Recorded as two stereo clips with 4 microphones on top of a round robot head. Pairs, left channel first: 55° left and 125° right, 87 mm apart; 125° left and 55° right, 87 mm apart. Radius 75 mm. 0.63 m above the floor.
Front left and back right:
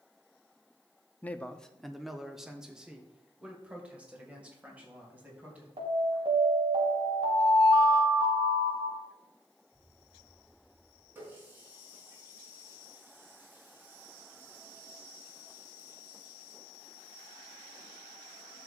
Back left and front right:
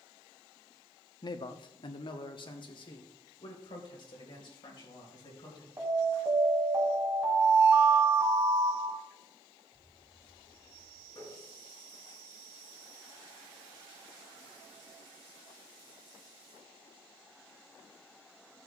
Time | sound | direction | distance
1.2 | a man speaking | 120° left | 0.9 m
5.8 | an alarm | 115° right | 5 m
9.7 | an explosion | 165° left | 4.5 m
11.2 | a running tap | 165° left | 5.5 m